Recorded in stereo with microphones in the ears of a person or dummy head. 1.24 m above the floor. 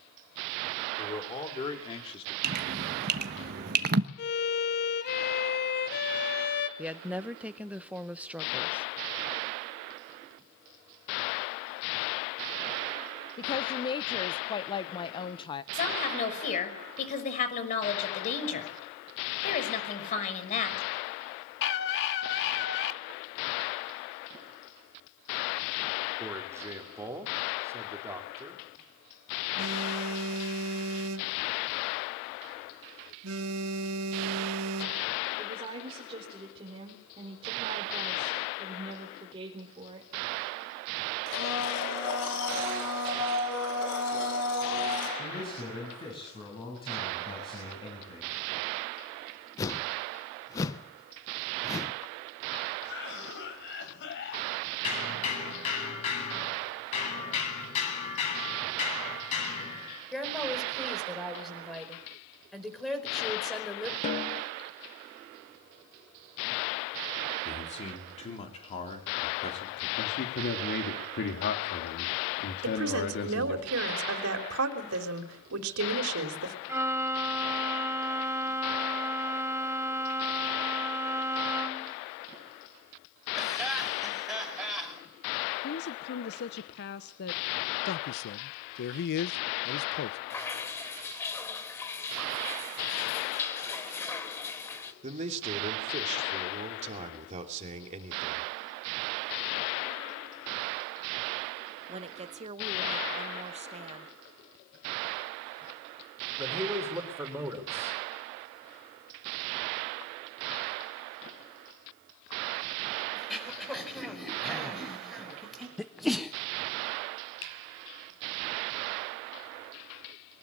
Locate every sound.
1.0 s a man speaking: 25° left (ahead or behind), 4.5 m; by 2.3 s 30° left (ahead or behind), 3.5 m
2.4 s dripping: 50° right (ahead or behind), 1.2 m
4.2 s a violin: 45° left (ahead or behind), 1.1 m
6.8 s a woman speaking: 10° right (ahead or behind), 0.8 m
13.4 s a woman speaking: 20° left (ahead or behind), 0.7 m
15.7 s a woman speaking: 40° left (ahead or behind), 6 m
21.6 s a scream: 65° left (ahead or behind), 2 m
26.2 s a man speaking: 15° right (ahead or behind), 3 m
29.6 s a phone buzzing: 85° right, 2 m
35.4 s a woman speaking: 30° right (ahead or behind), 4.5 m
41.3 s a blender: 80° left, 8.5 m
45.2 s a man speaking: 25° left (ahead or behind), 7.5 m
49.6 s a whoosh: 15° left (ahead or behind), 1.0 m
52.8 s a cough: 65° left (ahead or behind), 6.5 m
54.8 s hammering: 35° left (ahead or behind), 9.5 m
60.1 s a woman speaking: centre (ahead or behind), 5.5 m
64.0 s a snare drum: 35° left (ahead or behind), 2 m
67.5 s a man speaking: 30° left (ahead or behind), 3.5 m
70.0 s a man speaking: 60° left (ahead or behind), 2.5 m
72.6 s a woman speaking: 80° right, 3.5 m
76.7 s a violin: 15° right (ahead or behind), 0.6 m
83.3 s laughter: 5° right (ahead or behind), 5.5 m
85.6 s a woman speaking: 55° left (ahead or behind), 0.9 m
87.8 s a man speaking: 55° left (ahead or behind), 0.6 m
90.3 s dripping: 15° left (ahead or behind), 3 m
95.0 s a man speaking: 40° right (ahead or behind), 3 m
101.9 s a woman speaking: 35° right (ahead or behind), 1.2 m
106.4 s a man speaking: 15° right (ahead or behind), 4 m
113.2 s throat clearing: centre (ahead or behind), 4.5 m
115.8 s a sneeze: 5° right (ahead or behind), 0.7 m
117.4 s a finger snap: 75° left (ahead or behind), 6.5 m